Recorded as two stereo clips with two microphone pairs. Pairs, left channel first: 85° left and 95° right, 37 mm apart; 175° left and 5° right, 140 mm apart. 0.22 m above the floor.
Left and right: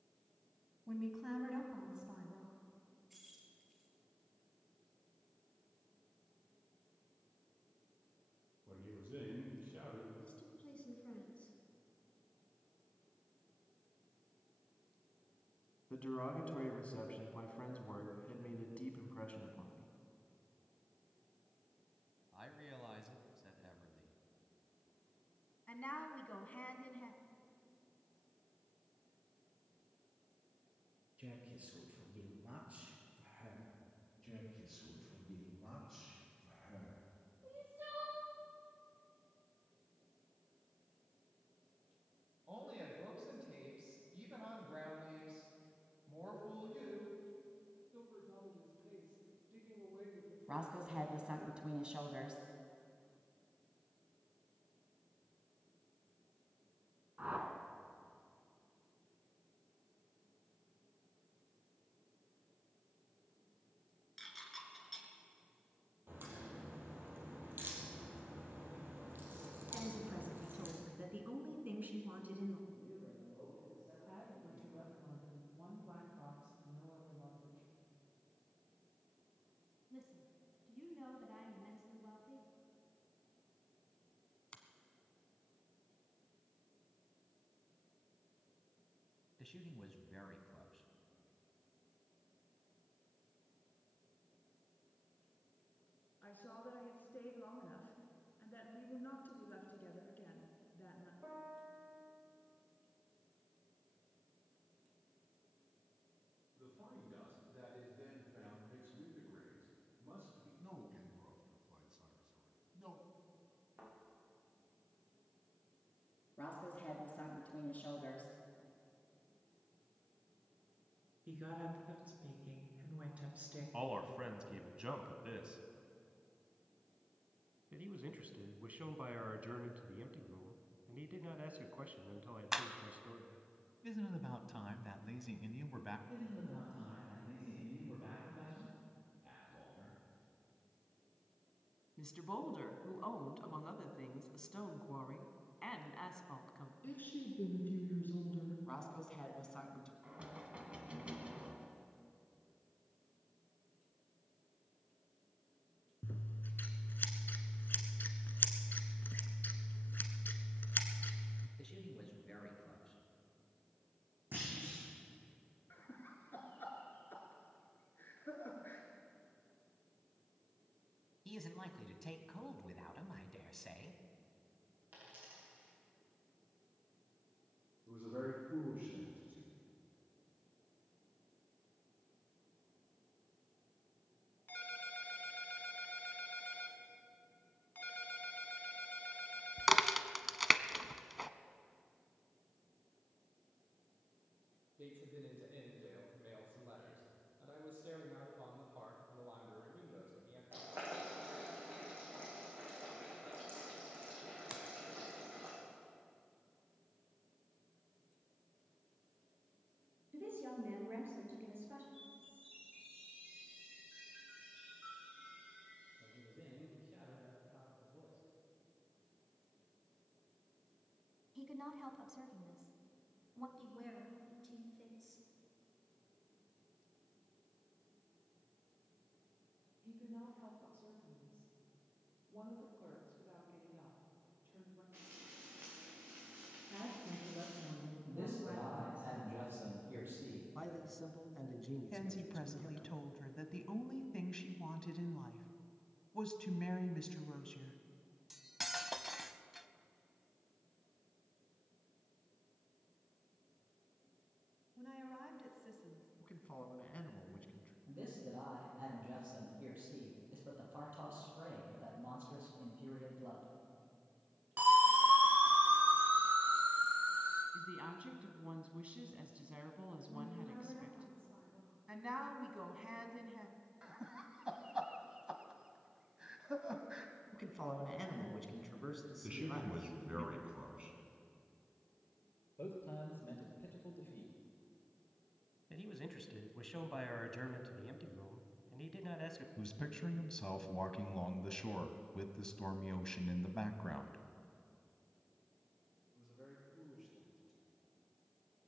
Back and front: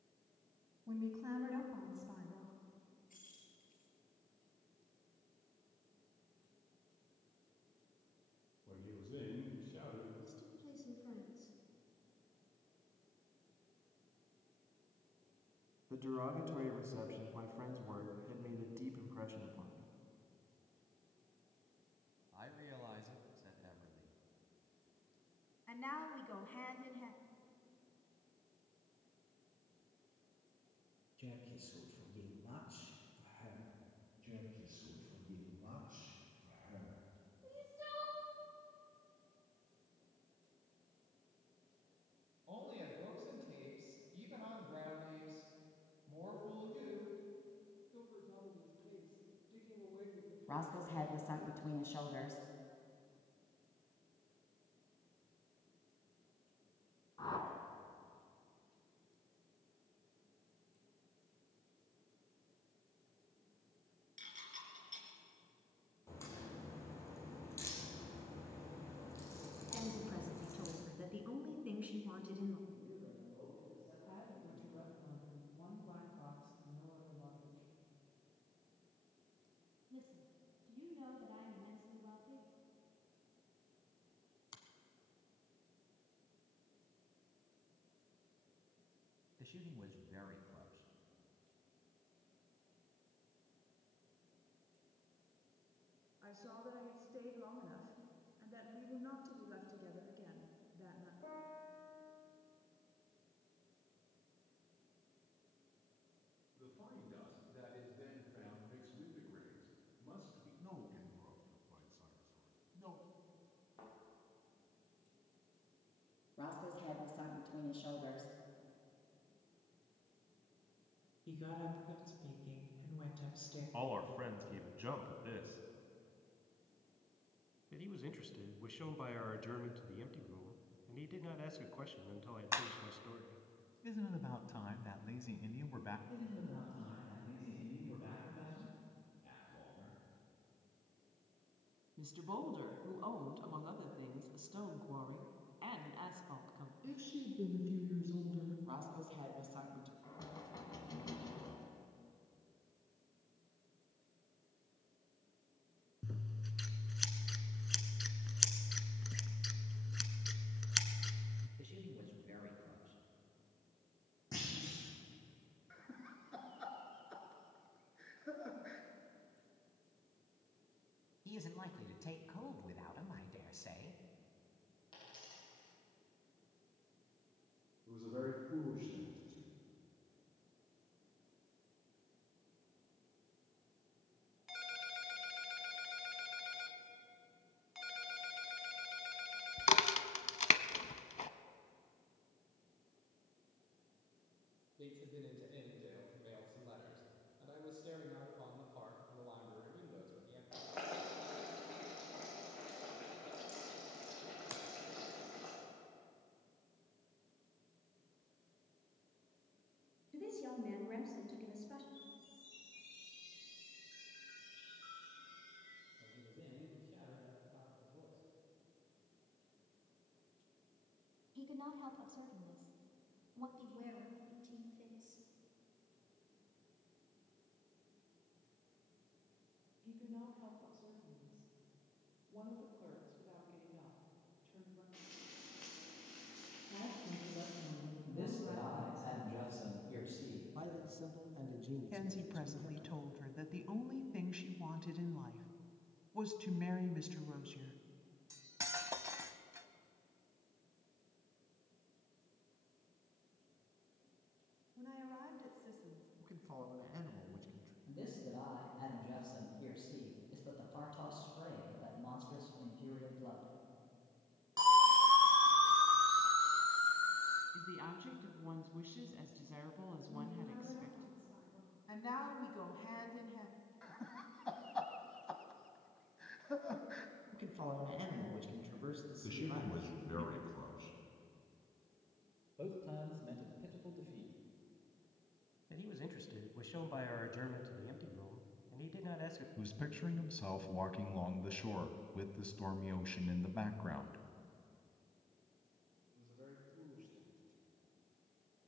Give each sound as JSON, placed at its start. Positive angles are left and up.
{"t": 0.9, "sound": "a woman speaking", "azimuth_deg": -10, "distance_m": 1.8}
{"t": 3.1, "sound": "keys jangling", "azimuth_deg": 180, "distance_m": 3.0}
{"t": 8.7, "sound": "a man speaking", "azimuth_deg": -125, "distance_m": 5.0}
{"t": 10.2, "sound": "a woman speaking", "azimuth_deg": 125, "distance_m": 2.5}
{"t": 15.9, "sound": "a man speaking", "azimuth_deg": 55, "distance_m": 2.0}
{"t": 22.3, "sound": "a man speaking", "azimuth_deg": -35, "distance_m": 1.1}
{"t": 25.7, "sound": "a woman speaking", "azimuth_deg": 105, "distance_m": 1.3}
{"t": 31.2, "sound": "a man speaking", "azimuth_deg": -140, "distance_m": 4.0}
{"t": 34.2, "sound": "a man speaking", "azimuth_deg": 0, "distance_m": 4.5}
{"t": 37.4, "sound": "crying", "azimuth_deg": -75, "distance_m": 4.0}
{"t": 42.5, "sound": "a woman speaking", "azimuth_deg": -40, "distance_m": 6.0}
{"t": 47.9, "sound": "a woman speaking", "azimuth_deg": -130, "distance_m": 5.0}
{"t": 50.5, "sound": "a woman speaking", "azimuth_deg": -125, "distance_m": 1.2}
{"t": 57.2, "sound": "a whoosh", "azimuth_deg": -130, "distance_m": 1.7}
{"t": 64.2, "sound": "dishes clattering", "azimuth_deg": -5, "distance_m": 2.0}
{"t": 66.1, "sound": "a crack", "azimuth_deg": -115, "distance_m": 3.0}
{"t": 69.7, "sound": "a woman speaking", "azimuth_deg": -80, "distance_m": 2.5}
{"t": 72.7, "sound": "a man speaking", "azimuth_deg": -115, "distance_m": 8.0}
{"t": 74.0, "sound": "a woman speaking", "azimuth_deg": -130, "distance_m": 7.0}
{"t": 79.9, "sound": "a woman speaking", "azimuth_deg": -25, "distance_m": 1.6}
{"t": 84.5, "sound": "a finger snap", "azimuth_deg": 125, "distance_m": 1.3}
{"t": 89.4, "sound": "a man speaking", "azimuth_deg": 5, "distance_m": 1.0}
{"t": 96.2, "sound": "a woman speaking", "azimuth_deg": 60, "distance_m": 3.0}
{"t": 101.2, "sound": "a piano", "azimuth_deg": -150, "distance_m": 4.5}
{"t": 106.6, "sound": "a man speaking", "azimuth_deg": -110, "distance_m": 8.0}
{"t": 110.6, "sound": "a man speaking", "azimuth_deg": -55, "distance_m": 1.8}
{"t": 113.8, "sound": "a thud", "azimuth_deg": -125, "distance_m": 7.0}
{"t": 116.4, "sound": "a woman speaking", "azimuth_deg": 125, "distance_m": 2.5}
{"t": 121.3, "sound": "a woman speaking", "azimuth_deg": -140, "distance_m": 3.5}
{"t": 123.7, "sound": "a man speaking", "azimuth_deg": -60, "distance_m": 1.1}
{"t": 127.7, "sound": "a man speaking", "azimuth_deg": -95, "distance_m": 1.3}
{"t": 132.5, "sound": "a clap", "azimuth_deg": -35, "distance_m": 0.8}
{"t": 133.8, "sound": "a man speaking", "azimuth_deg": 180, "distance_m": 1.0}
{"t": 136.1, "sound": "a man speaking", "azimuth_deg": -155, "distance_m": 4.5}
{"t": 142.0, "sound": "a woman speaking", "azimuth_deg": 20, "distance_m": 1.4}
{"t": 146.8, "sound": "a woman speaking", "azimuth_deg": 65, "distance_m": 3.0}
{"t": 148.7, "sound": "a woman speaking", "azimuth_deg": 20, "distance_m": 2.0}
{"t": 150.0, "sound": "knocking", "azimuth_deg": -135, "distance_m": 1.5}
{"t": 156.0, "sound": "scissors", "azimuth_deg": 85, "distance_m": 1.0}
{"t": 161.6, "sound": "a man speaking", "azimuth_deg": 10, "distance_m": 3.0}
{"t": 164.3, "sound": "a clunk", "azimuth_deg": -120, "distance_m": 7.0}
{"t": 165.7, "sound": "laughter", "azimuth_deg": 90, "distance_m": 3.5}
{"t": 171.2, "sound": "a man speaking", "azimuth_deg": 155, "distance_m": 1.2}
{"t": 174.9, "sound": "a dropped coin", "azimuth_deg": -130, "distance_m": 8.0}
{"t": 177.9, "sound": "a man speaking", "azimuth_deg": -65, "distance_m": 4.5}
{"t": 184.5, "sound": "a ringtone", "azimuth_deg": 80, "distance_m": 1.7}
{"t": 189.6, "sound": "a crack", "azimuth_deg": 175, "distance_m": 0.6}
{"t": 194.8, "sound": "a man speaking", "azimuth_deg": -60, "distance_m": 5.0}
{"t": 200.5, "sound": "boiling", "azimuth_deg": -100, "distance_m": 8.0}
{"t": 204.5, "sound": "a finger snap", "azimuth_deg": -60, "distance_m": 1.6}
{"t": 210.1, "sound": "a woman speaking", "azimuth_deg": -95, "distance_m": 4.0}
{"t": 211.9, "sound": "a chime", "azimuth_deg": -120, "distance_m": 7.0}
{"t": 216.0, "sound": "a man speaking", "azimuth_deg": -45, "distance_m": 5.0}
{"t": 221.3, "sound": "a woman speaking", "azimuth_deg": -25, "distance_m": 1.6}
{"t": 223.6, "sound": "a woman speaking", "azimuth_deg": -5, "distance_m": 4.0}
{"t": 229.8, "sound": "a woman speaking", "azimuth_deg": -85, "distance_m": 6.0}
{"t": 234.9, "sound": "frying", "azimuth_deg": -100, "distance_m": 5.0}
{"t": 236.7, "sound": "a woman speaking", "azimuth_deg": -145, "distance_m": 3.0}
{"t": 238.1, "sound": "a man speaking", "azimuth_deg": -110, "distance_m": 6.0}
{"t": 240.5, "sound": "a man speaking", "azimuth_deg": 0, "distance_m": 1.5}
{"t": 241.9, "sound": "a woman speaking", "azimuth_deg": 65, "distance_m": 1.0}
{"t": 248.3, "sound": "cutlery clinking", "azimuth_deg": -15, "distance_m": 0.6}
{"t": 254.8, "sound": "a woman speaking", "azimuth_deg": -35, "distance_m": 1.3}
{"t": 256.2, "sound": "a man speaking", "azimuth_deg": 50, "distance_m": 1.5}
{"t": 257.9, "sound": "a man speaking", "azimuth_deg": -125, "distance_m": 6.0}
{"t": 264.6, "sound": "a siren", "azimuth_deg": -65, "distance_m": 2.5}
{"t": 267.5, "sound": "a woman speaking", "azimuth_deg": -70, "distance_m": 1.3}
{"t": 270.1, "sound": "a woman speaking", "azimuth_deg": -85, "distance_m": 7.0}
{"t": 271.9, "sound": "a woman speaking", "azimuth_deg": -150, "distance_m": 1.3}
{"t": 273.8, "sound": "laughter", "azimuth_deg": -105, "distance_m": 1.1}
{"t": 277.3, "sound": "a man speaking", "azimuth_deg": -5, "distance_m": 2.0}
{"t": 279.2, "sound": "a man speaking", "azimuth_deg": -140, "distance_m": 2.5}
{"t": 282.6, "sound": "a man speaking", "azimuth_deg": 70, "distance_m": 3.5}
{"t": 285.7, "sound": "a man speaking", "azimuth_deg": 160, "distance_m": 1.2}
{"t": 289.6, "sound": "a man speaking", "azimuth_deg": 110, "distance_m": 1.0}
{"t": 296.1, "sound": "a man speaking", "azimuth_deg": -15, "distance_m": 5.5}